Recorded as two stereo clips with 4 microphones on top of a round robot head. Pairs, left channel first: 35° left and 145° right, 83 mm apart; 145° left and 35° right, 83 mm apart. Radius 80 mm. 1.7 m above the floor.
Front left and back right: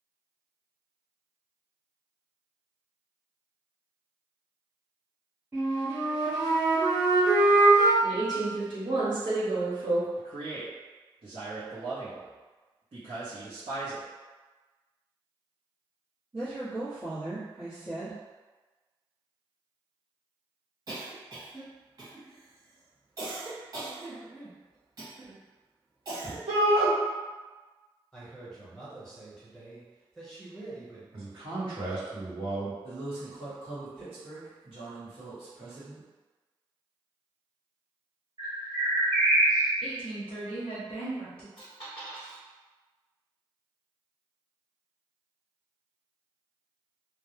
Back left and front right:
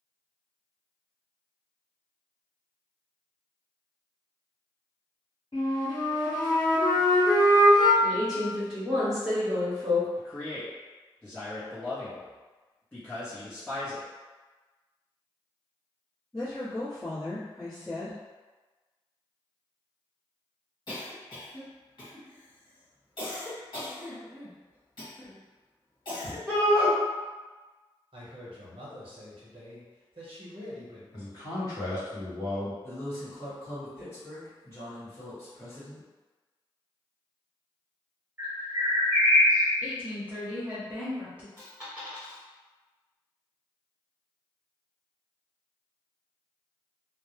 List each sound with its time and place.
5.5 s a flute: 160° left, 1.7 m
8.0 s a woman speaking: 120° right, 1.1 m
10.2 s a man speaking: 135° right, 0.7 m
16.3 s a woman speaking: 135° right, 0.9 m
20.9 s a cough: 170° left, 1.3 m
26.5 s a shout: 135° right, 1.2 m
28.1 s a man speaking: 45° right, 0.9 m
31.1 s a man speaking: 175° right, 1.2 m
32.8 s a man speaking: 155° right, 1.1 m
38.4 s a bird: 110° right, 1.2 m
39.8 s a woman speaking: 40° left, 0.6 m
41.6 s a dropped coin: 35° left, 1.1 m